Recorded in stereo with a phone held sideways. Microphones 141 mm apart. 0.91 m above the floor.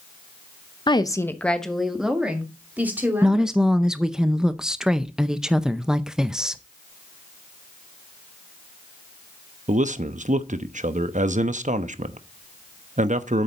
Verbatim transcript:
I have seen it gradually lowering. These two... Not as long as we can look straight at each other like this. The listeners looked at each other as in astonishment, and after a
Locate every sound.
0.9 s a woman speaking: 35° left (ahead or behind), 0.8 m; by 3.6 s 15° right (ahead or behind), 3.5 m
3.2 s a woman speaking: 5° right (ahead or behind), 0.5 m
9.7 s a man speaking: 60° right (ahead or behind), 0.8 m